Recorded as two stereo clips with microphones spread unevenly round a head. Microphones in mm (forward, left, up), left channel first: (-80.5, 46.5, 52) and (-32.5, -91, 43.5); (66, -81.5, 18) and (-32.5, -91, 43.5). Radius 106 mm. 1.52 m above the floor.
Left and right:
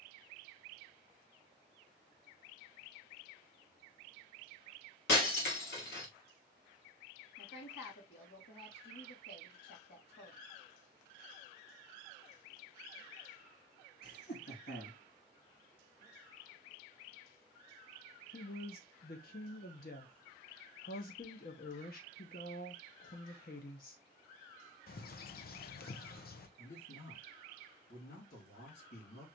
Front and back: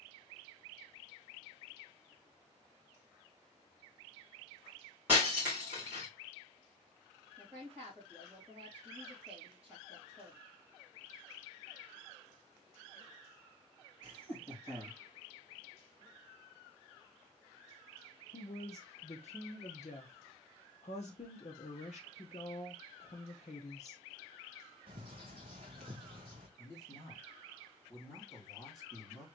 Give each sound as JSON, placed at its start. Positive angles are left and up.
{"t": 5.1, "sound": "breaking glass", "azimuth_deg": 110, "distance_m": 2.5}
{"t": 7.4, "sound": "a woman speaking", "azimuth_deg": 120, "distance_m": 3.0}
{"t": 14.0, "sound": "laughter", "azimuth_deg": 100, "distance_m": 3.0}
{"t": 18.3, "sound": "a woman speaking", "azimuth_deg": 60, "distance_m": 0.8}
{"t": 24.9, "sound": "a bird", "azimuth_deg": 130, "distance_m": 0.9}
{"t": 26.6, "sound": "a man speaking", "azimuth_deg": 85, "distance_m": 2.5}